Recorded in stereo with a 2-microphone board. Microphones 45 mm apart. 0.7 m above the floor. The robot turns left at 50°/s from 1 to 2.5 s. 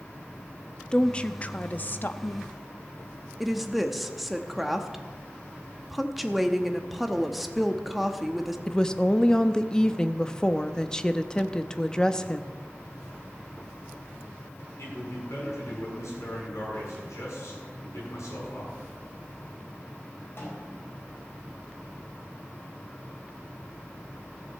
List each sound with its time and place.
0.9 s a woman speaking: 155° left, 0.6 m; by 2.5 s 80° left, 0.6 m
3.4 s a woman speaking: centre (ahead or behind), 0.9 m
8.7 s a woman speaking: 15° left (ahead or behind), 0.6 m
14.8 s a man speaking: 85° left, 7 m
20.4 s a snare drum: 55° left (ahead or behind), 4.5 m